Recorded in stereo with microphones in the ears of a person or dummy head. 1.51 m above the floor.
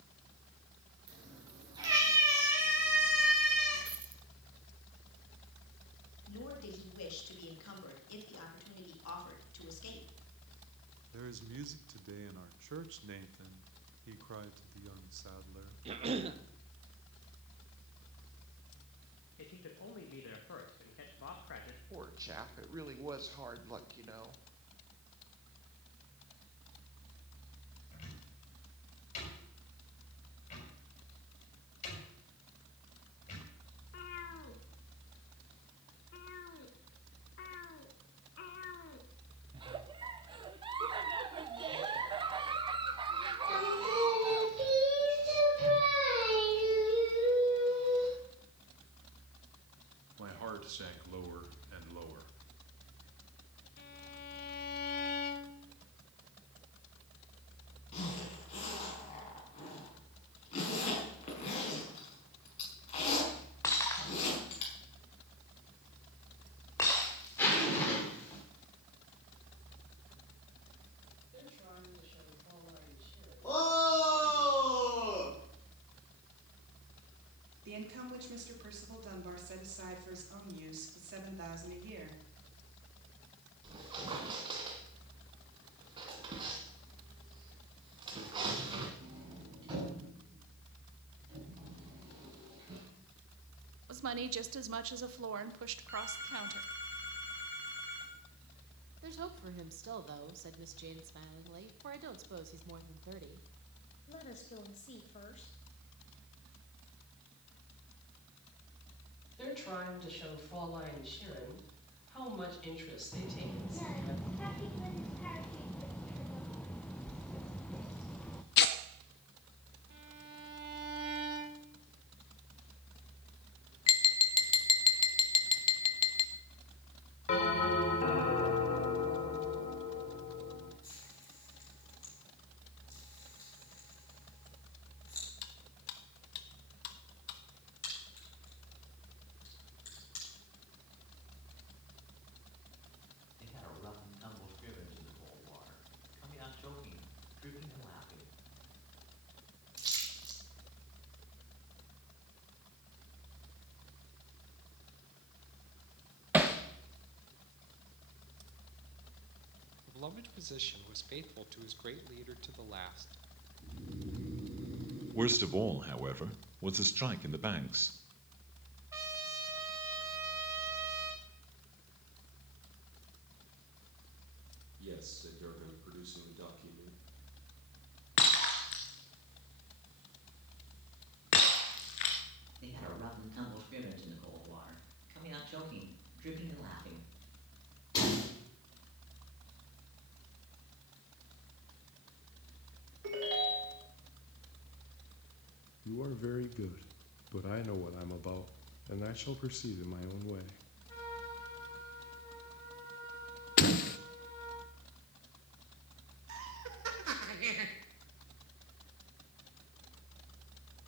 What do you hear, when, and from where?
1.1 s a cat meowing: 30° right (ahead or behind), 6.5 m; by 3.9 s 10° left (ahead or behind), 4 m
3.9 s a dropped coin: 10° right (ahead or behind), 1.7 m
6.3 s a woman speaking: 90° left, 3 m
11.1 s a man speaking: 65° right (ahead or behind), 1.0 m
15.8 s a cough: 30° right (ahead or behind), 0.9 m
19.4 s a man speaking: 65° left (ahead or behind), 1.7 m
21.9 s a woman speaking: 20° right (ahead or behind), 1.1 m
27.9 s a cupboard door: 35° left (ahead or behind), 6.5 m
33.8 s a cat meowing: 50° left (ahead or behind), 1.5 m
39.5 s a giggle: 25° right (ahead or behind), 0.6 m
43.5 s singing: 35° right (ahead or behind), 7.5 m
50.2 s a man speaking: 80° right, 1.9 m
53.8 s a violin: 55° left (ahead or behind), 1.4 m
57.9 s a zipper: 35° left (ahead or behind), 5.5 m
63.6 s breaking glass: 15° left (ahead or behind), 2.5 m
67.4 s a zipper: 10° left (ahead or behind), 4.5 m
71.3 s a woman speaking: 40° right (ahead or behind), 8 m
73.4 s a shout: 15° left (ahead or behind), 4.5 m
77.7 s a woman speaking: 55° right (ahead or behind), 4 m
83.6 s a squeak: 30° right (ahead or behind), 2.5 m
89.0 s a sliding door: 25° right (ahead or behind), 7 m
93.9 s a woman speaking: 70° right (ahead or behind), 1.3 m
95.9 s a phone ringing: 10° right (ahead or behind), 3.5 m
99.0 s a woman speaking: 55° right (ahead or behind), 1.3 m
104.1 s a woman speaking: 35° left (ahead or behind), 1.9 m
109.4 s a woman speaking: centre (ahead or behind), 9.5 m
113.1 s a child speaking: 5° left (ahead or behind), 0.8 m
118.6 s tearing paper: 55° left (ahead or behind), 0.7 m
119.9 s a violin: 65° right (ahead or behind), 3 m
123.9 s tapping: 25° left (ahead or behind), 0.5 m
127.3 s a bell: 40° left (ahead or behind), 2.5 m
130.8 s frying: 20° left (ahead or behind), 5.5 m
135.4 s cutlery clinking: 55° left (ahead or behind), 1.3 m
137.8 s a crack: 45° left (ahead or behind), 6.5 m
143.4 s a man speaking: 10° left (ahead or behind), 4.5 m
149.8 s a splash: 20° right (ahead or behind), 2.5 m
156.3 s hammering: 10° right (ahead or behind), 0.8 m
159.9 s a man speaking: 50° right (ahead or behind), 1.0 m
163.6 s snoring: 55° right (ahead or behind), 5.5 m
165.2 s a man speaking: 15° right (ahead or behind), 0.7 m
168.9 s a trumpet: 15° right (ahead or behind), 1.7 m
174.8 s a man speaking: 75° right (ahead or behind), 1.7 m
178.2 s breaking glass: 35° left (ahead or behind), 1.9 m
182.6 s a man speaking: 50° right (ahead or behind), 3 m
187.9 s a door slam: 25° left (ahead or behind), 7.5 m
193.0 s a ringtone: 65° right (ahead or behind), 3 m
195.8 s a man speaking: 55° left (ahead or behind), 0.7 m
200.9 s a trumpet: 15° left (ahead or behind), 5.5 m
203.6 s a door slam: 50° left (ahead or behind), 0.6 m
206.3 s laughter: 80° right, 1.2 m